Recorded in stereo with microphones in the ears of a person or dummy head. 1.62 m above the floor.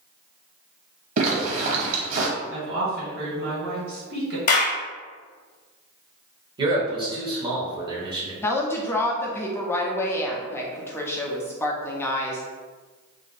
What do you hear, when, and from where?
1.2 s a zipper: 50° right (ahead or behind), 0.9 m
2.5 s a woman speaking: 70° right (ahead or behind), 1.6 m
4.5 s a clap: 50° left (ahead or behind), 0.8 m
6.6 s a man speaking: 25° right (ahead or behind), 1.0 m
8.4 s a woman speaking: 10° left (ahead or behind), 0.5 m